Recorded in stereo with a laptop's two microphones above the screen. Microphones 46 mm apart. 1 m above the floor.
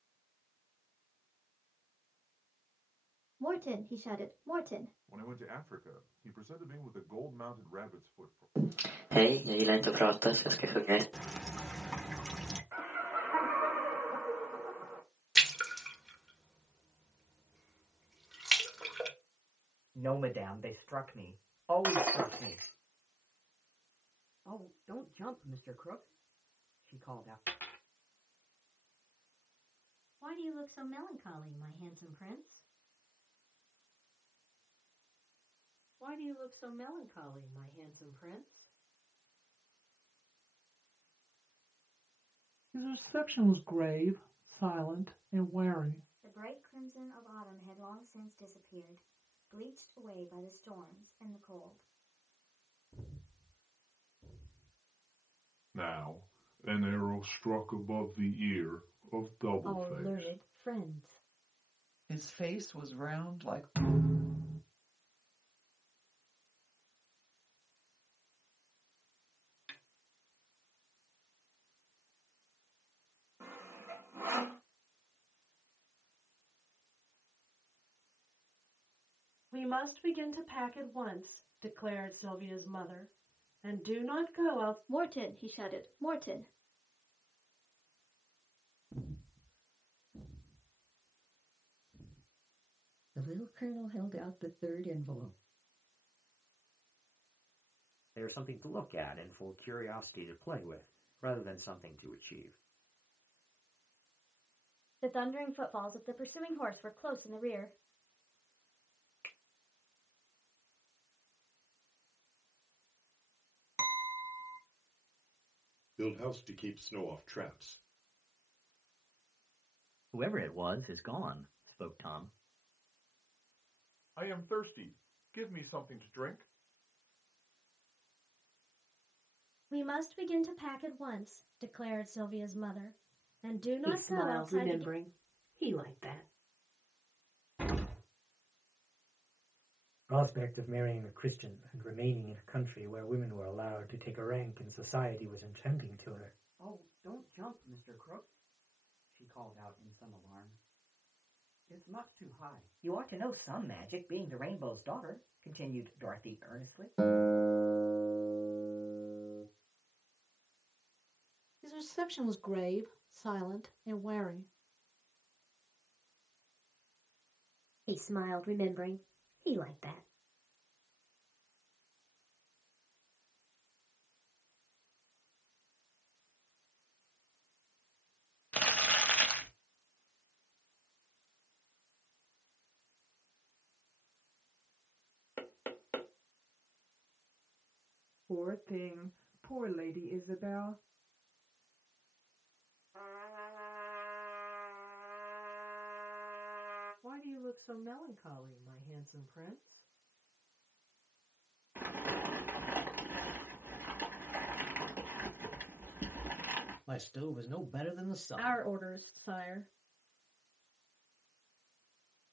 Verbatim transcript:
Morton, he shouted. Morton. When I went to Africa, he presented me with a gold-mounted rabbit's foot. Hej, jag gillar inte att prata så jag ska sjunga ett. No, madame, they struck me. Always struck me. Oh, don't jump, Mister Crook, she called out. Why do you look so melancholy, my handsome prince? Why do you look so melancholy, my handsome prince? His reception was grave, silent, and wary. The bright crimson of autumn had long since disappeared, bleached away by the storms and the cold. Now, an arrow struck above the ear of Doubleface. Our learned friend. His face was round like... We must begin to pack at once, declared Sylvia's mother. And do not go out. Morton, he shouted. Morton. The little colonel held out the third envelope. They are something to look at and full curiosity to play with, rather than something to achieve. The thundering footfalls of the pursuing horse were close in the rear. Build house to keep snow off traps. Whoever it was is gone, spoke Tom. I am thirsty. Give me something to drink. We must begin to pack at once, declared Sylvia's mother. And do not he go outside. Remembering. He liked that. Prospect of marrying a Christian and remaining in a country where women were allowed to take a rank in society was enchanting to her. Oh, don't jump, Mister Crook, she called out in some alarm. It's much too high. You ought to know some magic, being the Rainbow's daughter, continued Dorothy earnestly. His reception was grave, silent, and wary. He smiled, remembering. He liked that. Poor thing. Poor Lady Isabel. Why do you look so melancholy, my handsome prince? My stove is no better than the sun. Our orders, sire.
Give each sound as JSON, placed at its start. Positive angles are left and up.
{"t": 3.4, "sound": "a woman speaking", "side_deg": -55, "distance_m": 0.7}
{"t": 5.1, "sound": "a man speaking", "side_deg": -65, "distance_m": 0.9}
{"t": 8.6, "sound": "singing", "side_deg": -70, "distance_m": 1.5}
{"t": 11.1, "sound": "dripping", "side_deg": 10, "distance_m": 0.8}
{"t": 12.7, "sound": "laughter", "side_deg": -60, "distance_m": 1.5}
{"t": 15.3, "sound": "a splash", "side_deg": -5, "distance_m": 1.1}
{"t": 19.9, "sound": "a man speaking", "side_deg": -50, "distance_m": 1.2}
{"t": 21.8, "sound": "breaking glass", "side_deg": -35, "distance_m": 1.1}
{"t": 24.4, "sound": "a man speaking", "side_deg": -25, "distance_m": 0.8}
{"t": 27.5, "sound": "a dropped coin", "side_deg": 40, "distance_m": 1.0}
{"t": 30.2, "sound": "a woman speaking", "side_deg": -25, "distance_m": 1.5}
{"t": 36.0, "sound": "a woman speaking", "side_deg": -10, "distance_m": 1.3}
{"t": 42.7, "sound": "a woman speaking", "side_deg": -40, "distance_m": 0.6}
{"t": 46.2, "sound": "a woman speaking", "side_deg": -70, "distance_m": 1.4}
{"t": 52.9, "sound": "breathing", "side_deg": 70, "distance_m": 0.9}
{"t": 55.7, "sound": "a man speaking", "side_deg": -25, "distance_m": 0.9}
{"t": 59.6, "sound": "a woman speaking", "side_deg": 0, "distance_m": 0.5}
{"t": 62.1, "sound": "a woman speaking", "side_deg": 20, "distance_m": 1.0}
{"t": 63.8, "sound": "a thud", "side_deg": -20, "distance_m": 0.9}
{"t": 69.7, "sound": "a snare drum", "side_deg": 20, "distance_m": 0.9}
{"t": 73.4, "sound": "sawing", "side_deg": -65, "distance_m": 1.1}
{"t": 79.5, "sound": "a woman speaking", "side_deg": -30, "distance_m": 1.4}
{"t": 84.9, "sound": "a woman speaking", "side_deg": 25, "distance_m": 0.9}
{"t": 88.9, "sound": "breathing", "side_deg": 20, "distance_m": 0.6}
{"t": 93.2, "sound": "a woman speaking", "side_deg": -20, "distance_m": 0.6}
{"t": 98.2, "sound": "a man speaking", "side_deg": 60, "distance_m": 0.5}
{"t": 105.0, "sound": "a woman speaking", "side_deg": 30, "distance_m": 0.9}
{"t": 109.2, "sound": "a finger snap", "side_deg": 40, "distance_m": 0.8}
{"t": 113.8, "sound": "a clink", "side_deg": -80, "distance_m": 0.6}
{"t": 116.0, "sound": "a man speaking", "side_deg": -15, "distance_m": 1.0}
{"t": 120.1, "sound": "a man speaking", "side_deg": -45, "distance_m": 0.6}
{"t": 124.2, "sound": "a man speaking", "side_deg": 55, "distance_m": 0.8}
{"t": 129.7, "sound": "a woman speaking", "side_deg": -10, "distance_m": 0.6}
{"t": 133.8, "sound": "a woman speaking", "side_deg": -40, "distance_m": 1.2}
{"t": 137.6, "sound": "an explosion", "side_deg": -20, "distance_m": 1.2}
{"t": 140.1, "sound": "a man speaking", "side_deg": -55, "distance_m": 1.0}
{"t": 146.6, "sound": "a man speaking", "side_deg": -60, "distance_m": 1.3}
{"t": 152.8, "sound": "a man speaking", "side_deg": -40, "distance_m": 1.3}
{"t": 157.0, "sound": "a guitar", "side_deg": 10, "distance_m": 0.8}
{"t": 161.6, "sound": "a woman speaking", "side_deg": 5, "distance_m": 0.9}
{"t": 167.9, "sound": "a woman speaking", "side_deg": -65, "distance_m": 1.1}
{"t": 178.5, "sound": "crumpling", "side_deg": 25, "distance_m": 0.6}
{"t": 185.4, "sound": "knocking", "side_deg": 45, "distance_m": 0.8}
{"t": 188.3, "sound": "a woman speaking", "side_deg": -45, "distance_m": 0.5}
{"t": 192.9, "sound": "a trumpet", "side_deg": -60, "distance_m": 1.5}
{"t": 197.0, "sound": "a woman speaking", "side_deg": -65, "distance_m": 1.0}
{"t": 201.8, "sound": "crumpling", "side_deg": -50, "distance_m": 1.2}
{"t": 206.9, "sound": "a man speaking", "side_deg": 10, "distance_m": 0.6}
{"t": 208.4, "sound": "a woman speaking", "side_deg": -30, "distance_m": 0.7}